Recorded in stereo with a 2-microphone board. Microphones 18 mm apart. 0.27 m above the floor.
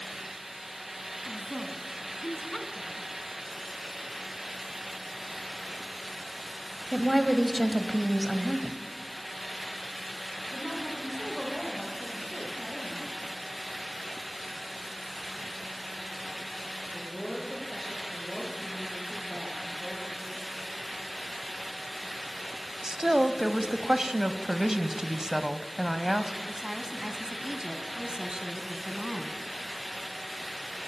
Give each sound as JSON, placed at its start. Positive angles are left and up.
{"t": 1.2, "sound": "a woman speaking", "side_deg": 55, "distance_m": 2.5}
{"t": 6.9, "sound": "a woman speaking", "side_deg": -5, "distance_m": 1.7}
{"t": 10.5, "sound": "a woman speaking", "side_deg": 40, "distance_m": 8.5}
{"t": 16.9, "sound": "a woman speaking", "side_deg": 35, "distance_m": 10.0}
{"t": 22.8, "sound": "a woman speaking", "side_deg": -45, "distance_m": 1.2}
{"t": 26.5, "sound": "a woman speaking", "side_deg": -55, "distance_m": 2.5}